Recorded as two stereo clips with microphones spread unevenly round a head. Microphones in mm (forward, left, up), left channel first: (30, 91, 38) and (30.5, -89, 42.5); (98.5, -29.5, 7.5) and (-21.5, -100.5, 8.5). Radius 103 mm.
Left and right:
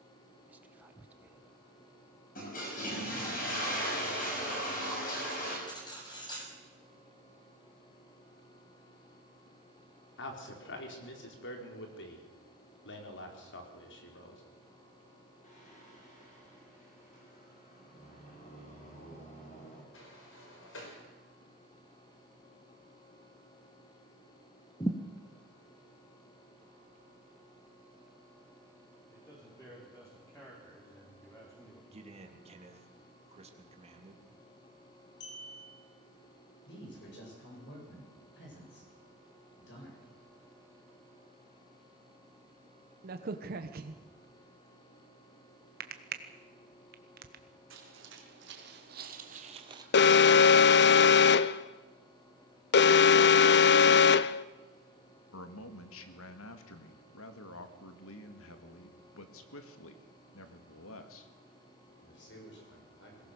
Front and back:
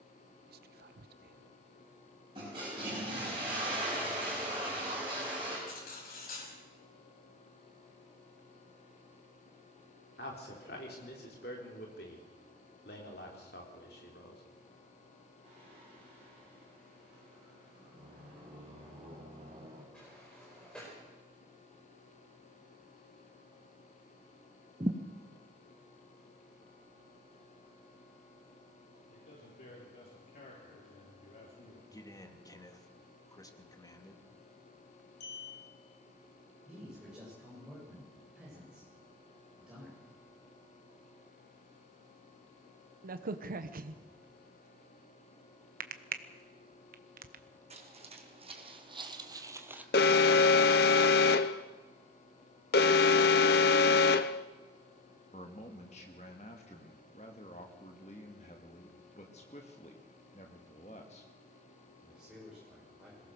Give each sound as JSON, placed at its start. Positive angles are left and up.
{"t": 0.5, "sound": "whispering", "azimuth_deg": -170, "distance_m": 0.8}
{"t": 2.4, "sound": "a toilet flushing", "azimuth_deg": 140, "distance_m": 6.0}
{"t": 5.7, "sound": "cutlery clinking", "azimuth_deg": 25, "distance_m": 6.0}
{"t": 10.2, "sound": "a man speaking", "azimuth_deg": 75, "distance_m": 4.0}
{"t": 15.4, "sound": "singing", "azimuth_deg": 145, "distance_m": 4.0}
{"t": 19.9, "sound": "a sliding door", "azimuth_deg": 115, "distance_m": 5.0}
{"t": 24.8, "sound": "a thud", "azimuth_deg": 160, "distance_m": 1.9}
{"t": 29.1, "sound": "a man speaking", "azimuth_deg": 15, "distance_m": 5.0}
{"t": 31.9, "sound": "a man speaking", "azimuth_deg": -35, "distance_m": 3.0}
{"t": 35.2, "sound": "a clink", "azimuth_deg": 65, "distance_m": 4.5}
{"t": 36.6, "sound": "a man speaking", "azimuth_deg": 125, "distance_m": 7.5}
{"t": 43.0, "sound": "a crack", "azimuth_deg": -135, "distance_m": 1.1}
{"t": 47.7, "sound": "footsteps", "azimuth_deg": -115, "distance_m": 3.5}
{"t": 49.9, "sound": "an alarm", "azimuth_deg": 60, "distance_m": 0.5}
{"t": 55.3, "sound": "a man speaking", "azimuth_deg": 90, "distance_m": 1.9}
{"t": 62.0, "sound": "a man speaking", "azimuth_deg": 125, "distance_m": 6.0}